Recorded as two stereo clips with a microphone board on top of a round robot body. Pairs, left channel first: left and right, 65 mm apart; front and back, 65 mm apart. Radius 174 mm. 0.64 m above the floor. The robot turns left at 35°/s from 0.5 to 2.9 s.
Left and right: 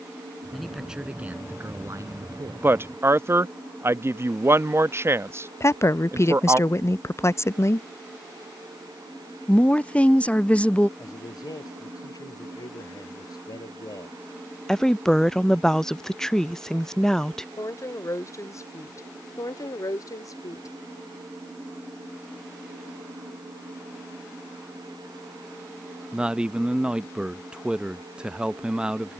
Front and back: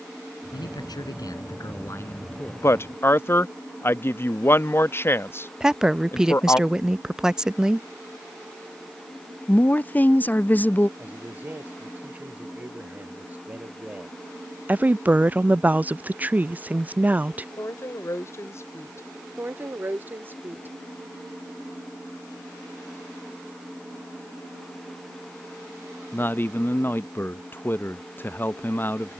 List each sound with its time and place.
0.5 s a man speaking: 5° left; by 2.5 s 65° right
2.6 s a woman speaking: 35° right; by 6.6 s 45° right
5.6 s a woman speaking: 105° left
9.5 s a woman speaking: 35° left
11.0 s a man speaking: 115° left
14.7 s a woman speaking: 160° left
17.6 s a woman speaking: 50° left
19.4 s a woman speaking: 120° left
26.1 s a man speaking: 25° right